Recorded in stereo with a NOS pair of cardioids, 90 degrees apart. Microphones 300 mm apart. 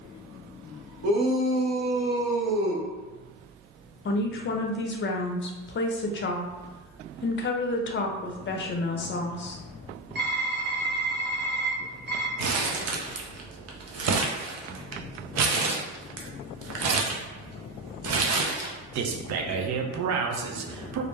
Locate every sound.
1.0 s a shout: 60° right, 1.6 m; by 2.9 s 30° right, 0.7 m
4.0 s a woman speaking: 35° left, 0.6 m
10.2 s typing on a keyboard: 35° right, 1.0 m
12.4 s crumpling: 55° right, 0.6 m
18.9 s a man speaking: 60° right, 0.6 m